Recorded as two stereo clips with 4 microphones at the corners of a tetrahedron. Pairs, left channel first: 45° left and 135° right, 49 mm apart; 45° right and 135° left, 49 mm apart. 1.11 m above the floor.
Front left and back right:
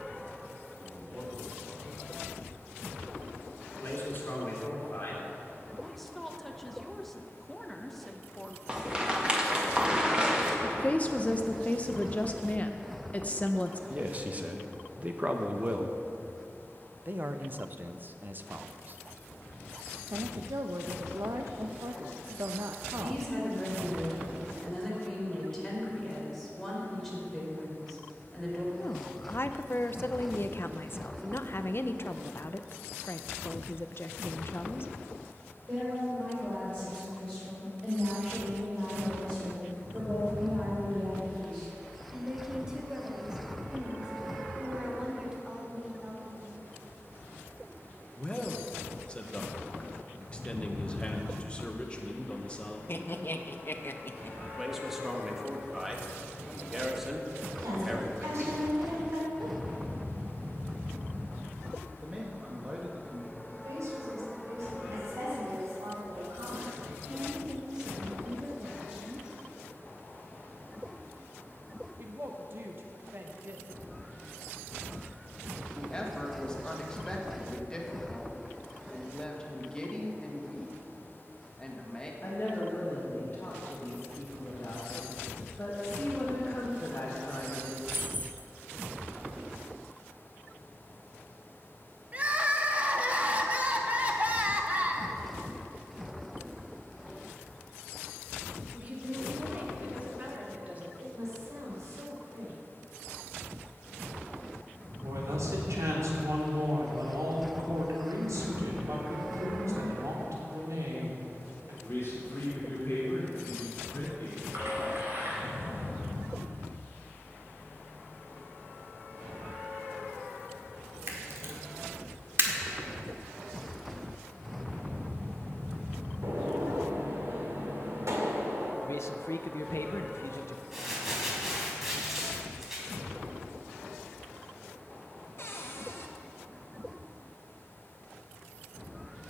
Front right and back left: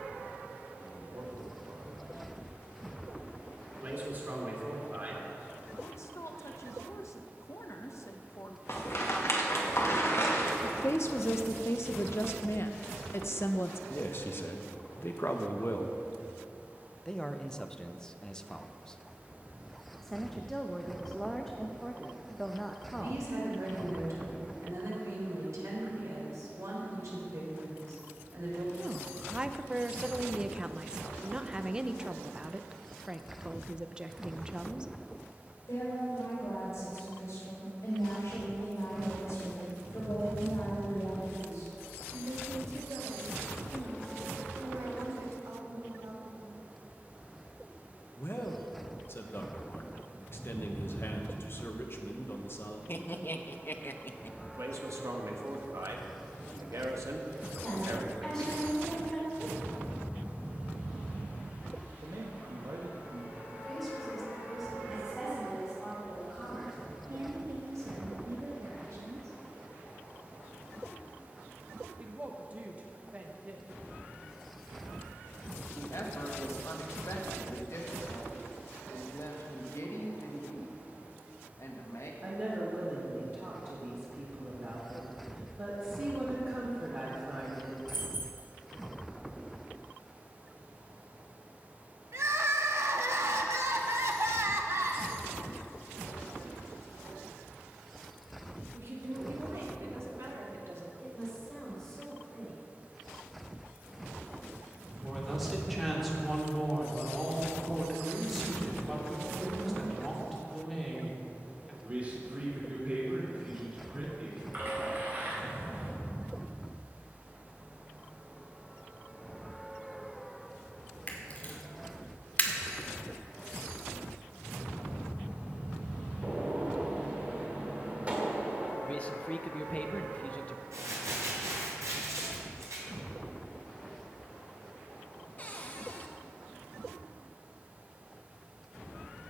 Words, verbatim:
Legs are strongly fortified. My stall touches yours at the corner, said Ford. The face was as the face of a just man. Its semblance. Yes, he said. They probably will. They are in substance as follows. Senator Gilwood is large and portly, though not tall. He's had a drink in the and then the queen made ten croupiers, one each of the big rooms. And the big oh, I prefer settling the account myself and not having any trouble about it, Frank told his objecting chums. Farewell, my glad, said Christian, and now she will not notice me, for both and I will be at peace. And they came together. Well, said Doctor Martin, extending his hand to Sir Richmond on the side. The place was strongly fortified. The garrison carried. The men unloaded them. It won't do to defend it. The effort was unexpectedly difficult. It left him giddy and weak, and to make I never willingly talk to these people about it, but see what a comfort I find in it. We can do it right. It doesn't matter if it doesn't. It must sound so pretty. For thus it chanced one morn when all the court consulted about the things that belonged to the name. Every three of your paper is pretty. Recent freak of your paper and fugitive.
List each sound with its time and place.
0.8 s a man speaking: 145° left, 3 m
3.7 s a man speaking: 85° left, 3 m
5.8 s a woman speaking: 45° right, 1.1 m
8.7 s a rattle: 70° right, 1.9 m
10.6 s a woman speaking: 20° right, 0.6 m
13.9 s a man speaking: 80° right, 1.1 m
17.1 s a man speaking: 115° right, 0.6 m
20.0 s a woman speaking: 130° right, 0.6 m
22.9 s a woman speaking: 125° left, 4 m
28.8 s a woman speaking: 65° left, 0.6 m
35.7 s a woman speaking: 65° right, 4 m
42.1 s a woman speaking: 145° left, 2 m
48.2 s a man speaking: 20° right, 1.2 m
52.9 s laughter: straight ahead, 0.9 m
54.5 s a man speaking: 140° left, 1.7 m
57.6 s a woman speaking: 125° right, 4 m
61.9 s a man speaking: 150° left, 1.1 m
63.4 s a woman speaking: 135° right, 5 m
64.9 s a woman speaking: 135° right, 3.5 m
67.1 s a woman speaking: 150° left, 1.5 m
72.0 s a woman speaking: 170° right, 1.3 m
75.8 s a woman speaking: 30° right, 1.8 m
82.2 s a woman speaking: 95° left, 1.9 m
87.9 s keys jangling: straight behind, 1.1 m
92.1 s crying: 165° left, 1.1 m
98.7 s a woman speaking: 165° left, 2.5 m
101.0 s a woman speaking: 125° right, 4 m
105.0 s a man speaking: 135° right, 3 m
111.8 s a man speaking: 80° left, 3.5 m
114.5 s a splash: 175° right, 4.5 m
121.1 s a camera shutter: 100° right, 1.9 m
126.2 s a gunshot: 160° right, 1.9 m
128.8 s a man speaking: 15° left, 0.5 m
130.7 s crumpling: 140° left, 3 m
135.4 s a cupboard door: 10° left, 1.2 m